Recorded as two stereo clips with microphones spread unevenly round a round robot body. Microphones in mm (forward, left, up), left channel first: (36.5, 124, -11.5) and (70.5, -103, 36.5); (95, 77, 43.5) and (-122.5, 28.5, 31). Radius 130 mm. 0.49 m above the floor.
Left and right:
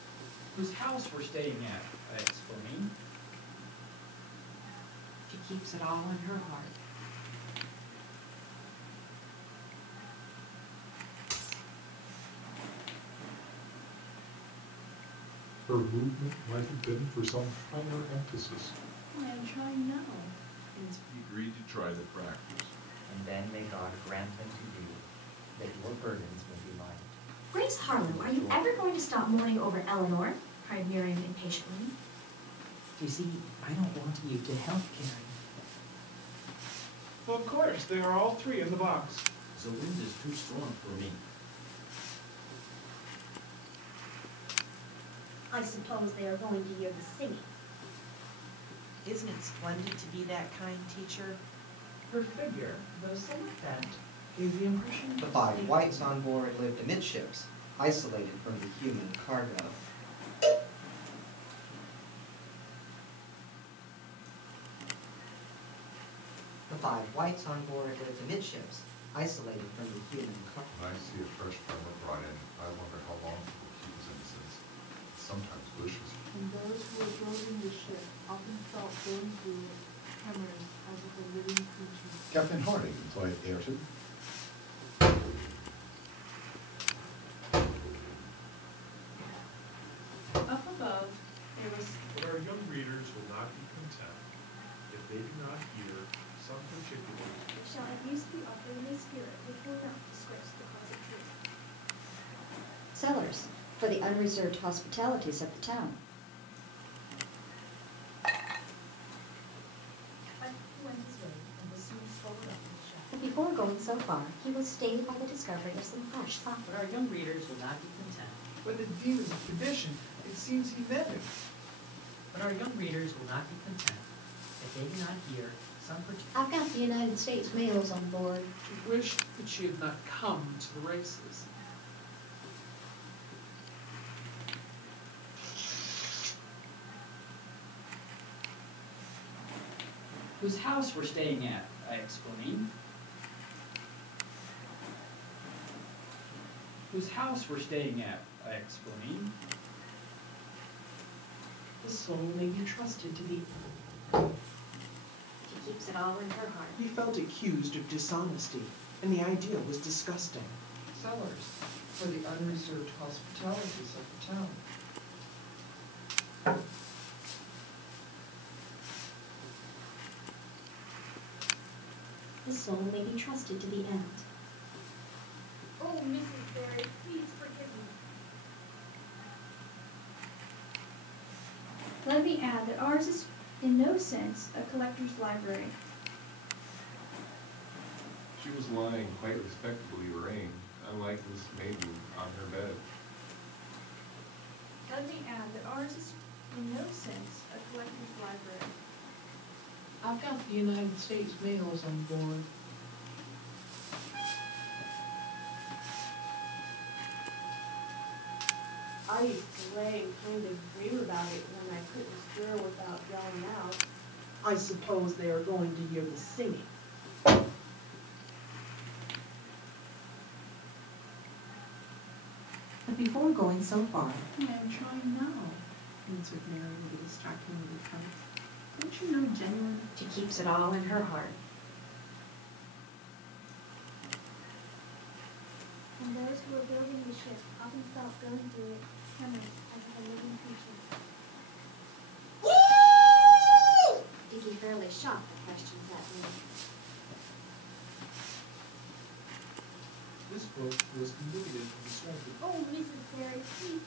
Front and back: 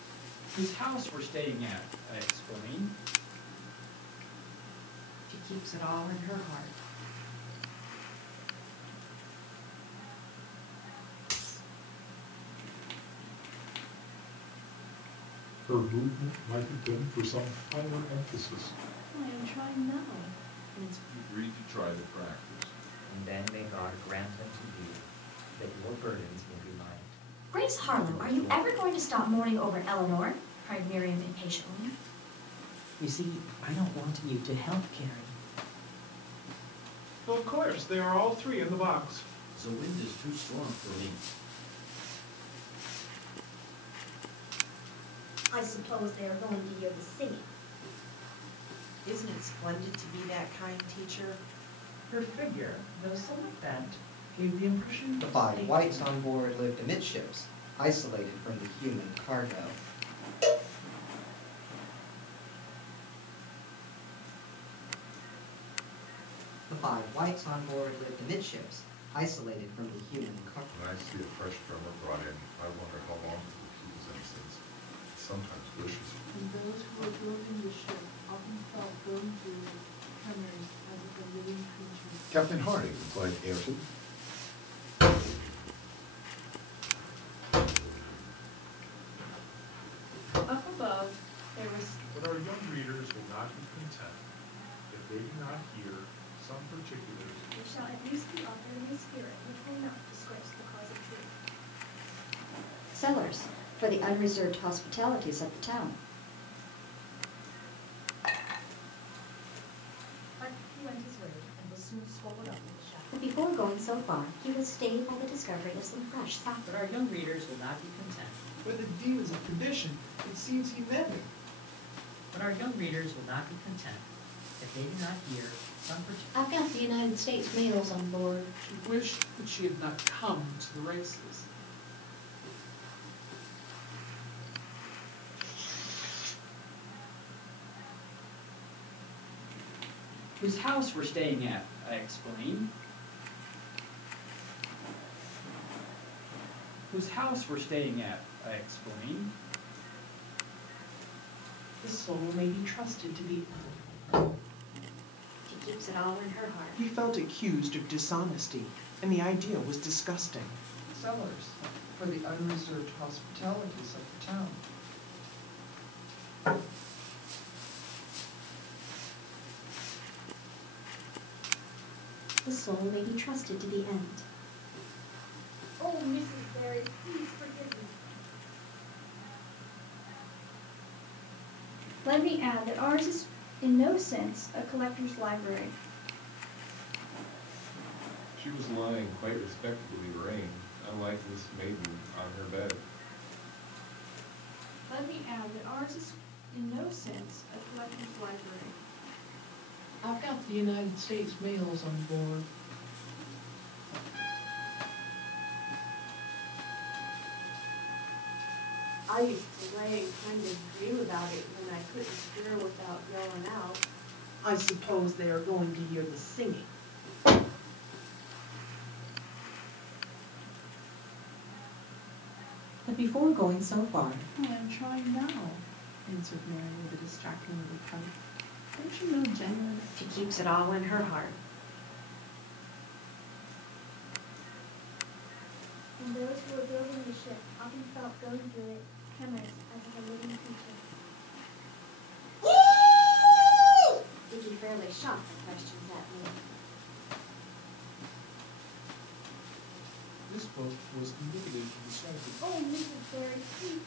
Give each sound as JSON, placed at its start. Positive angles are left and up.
{"t": 0.6, "sound": "a man speaking", "azimuth_deg": -80, "distance_m": 1.3}
{"t": 5.3, "sound": "a woman speaking", "azimuth_deg": -20, "distance_m": 0.9}
{"t": 11.3, "sound": "a dropped coin", "azimuth_deg": -165, "distance_m": 0.8}
{"t": 15.7, "sound": "a man speaking", "azimuth_deg": 45, "distance_m": 1.5}
{"t": 19.1, "sound": "a woman speaking", "azimuth_deg": -115, "distance_m": 0.9}
{"t": 21.1, "sound": "a man speaking", "azimuth_deg": -80, "distance_m": 1.1}
{"t": 23.1, "sound": "a man speaking", "azimuth_deg": 15, "distance_m": 0.8}
{"t": 27.5, "sound": "a woman speaking", "azimuth_deg": 105, "distance_m": 1.7}
{"t": 33.0, "sound": "a man speaking", "azimuth_deg": 80, "distance_m": 0.7}
{"t": 37.3, "sound": "a man speaking", "azimuth_deg": -90, "distance_m": 0.9}
{"t": 39.5, "sound": "a man speaking", "azimuth_deg": -165, "distance_m": 1.7}
{"t": 45.5, "sound": "a woman speaking", "azimuth_deg": 45, "distance_m": 1.2}
{"t": 49.0, "sound": "a woman speaking", "azimuth_deg": 20, "distance_m": 0.8}
{"t": 52.1, "sound": "a woman speaking", "azimuth_deg": -160, "distance_m": 1.7}
{"t": 55.2, "sound": "a man speaking", "azimuth_deg": -35, "distance_m": 0.8}
{"t": 60.4, "sound": "a cowbell", "azimuth_deg": 135, "distance_m": 1.0}
{"t": 66.7, "sound": "a man speaking", "azimuth_deg": 80, "distance_m": 1.7}
{"t": 70.7, "sound": "a man speaking", "azimuth_deg": 180, "distance_m": 1.4}
{"t": 76.3, "sound": "a woman speaking", "azimuth_deg": 15, "distance_m": 0.9}
{"t": 82.3, "sound": "a man speaking", "azimuth_deg": 110, "distance_m": 1.2}
{"t": 85.0, "sound": "a thud", "azimuth_deg": -160, "distance_m": 1.2}
{"t": 90.5, "sound": "a woman speaking", "azimuth_deg": 110, "distance_m": 1.6}
{"t": 92.1, "sound": "a man speaking", "azimuth_deg": -65, "distance_m": 0.7}
{"t": 97.5, "sound": "a woman speaking", "azimuth_deg": 65, "distance_m": 1.5}
{"t": 103.0, "sound": "a woman speaking", "azimuth_deg": -15, "distance_m": 0.6}
{"t": 108.2, "sound": "a clink", "azimuth_deg": 15, "distance_m": 0.6}
{"t": 110.4, "sound": "a woman speaking", "azimuth_deg": 110, "distance_m": 1.8}
{"t": 113.1, "sound": "a woman speaking", "azimuth_deg": 0, "distance_m": 0.8}
{"t": 116.7, "sound": "a man speaking", "azimuth_deg": 155, "distance_m": 0.9}
{"t": 118.7, "sound": "a man speaking", "azimuth_deg": -135, "distance_m": 1.1}
{"t": 122.3, "sound": "a man speaking", "azimuth_deg": 140, "distance_m": 1.6}
{"t": 126.3, "sound": "a woman speaking", "azimuth_deg": 55, "distance_m": 1.1}
{"t": 128.6, "sound": "a woman speaking", "azimuth_deg": 170, "distance_m": 1.2}
{"t": 135.4, "sound": "tearing paper", "azimuth_deg": -90, "distance_m": 0.6}
{"t": 140.4, "sound": "a man speaking", "azimuth_deg": 100, "distance_m": 1.2}
{"t": 146.9, "sound": "a man speaking", "azimuth_deg": 135, "distance_m": 0.7}
{"t": 151.8, "sound": "a woman speaking", "azimuth_deg": 110, "distance_m": 1.7}
{"t": 153.5, "sound": "a doorbell", "azimuth_deg": 80, "distance_m": 1.2}
{"t": 155.5, "sound": "a woman speaking", "azimuth_deg": -165, "distance_m": 1.3}
{"t": 156.8, "sound": "a woman speaking", "azimuth_deg": 115, "distance_m": 0.7}
{"t": 160.9, "sound": "a woman speaking", "azimuth_deg": 125, "distance_m": 1.5}
{"t": 166.4, "sound": "knocking", "azimuth_deg": -45, "distance_m": 0.8}
{"t": 172.4, "sound": "a woman speaking", "azimuth_deg": 85, "distance_m": 0.8}
{"t": 175.8, "sound": "a woman speaking", "azimuth_deg": 125, "distance_m": 1.5}
{"t": 182.1, "sound": "a woman speaking", "azimuth_deg": 120, "distance_m": 1.0}
{"t": 188.4, "sound": "a man speaking", "azimuth_deg": 175, "distance_m": 0.8}
{"t": 194.9, "sound": "a woman speaking", "azimuth_deg": -125, "distance_m": 1.5}
{"t": 200.0, "sound": "a woman speaking", "azimuth_deg": 75, "distance_m": 1.5}
{"t": 204.1, "sound": "a trumpet", "azimuth_deg": -125, "distance_m": 0.9}
{"t": 209.1, "sound": "a woman speaking", "azimuth_deg": 160, "distance_m": 1.1}
{"t": 214.4, "sound": "a woman speaking", "azimuth_deg": -160, "distance_m": 1.3}
{"t": 217.2, "sound": "a door slam", "azimuth_deg": 180, "distance_m": 1.3}
{"t": 222.9, "sound": "a woman speaking", "azimuth_deg": -175, "distance_m": 1.0}
{"t": 224.4, "sound": "a woman speaking", "azimuth_deg": 90, "distance_m": 1.3}
{"t": 230.0, "sound": "a woman speaking", "azimuth_deg": 50, "distance_m": 0.9}
{"t": 236.0, "sound": "a woman speaking", "azimuth_deg": -50, "distance_m": 1.0}
{"t": 242.4, "sound": "a shout", "azimuth_deg": 75, "distance_m": 1.3}
{"t": 244.3, "sound": "a woman speaking", "azimuth_deg": -90, "distance_m": 0.8}
{"t": 250.3, "sound": "a man speaking", "azimuth_deg": 145, "distance_m": 1.4}
{"t": 252.4, "sound": "a woman speaking", "azimuth_deg": -145, "distance_m": 0.7}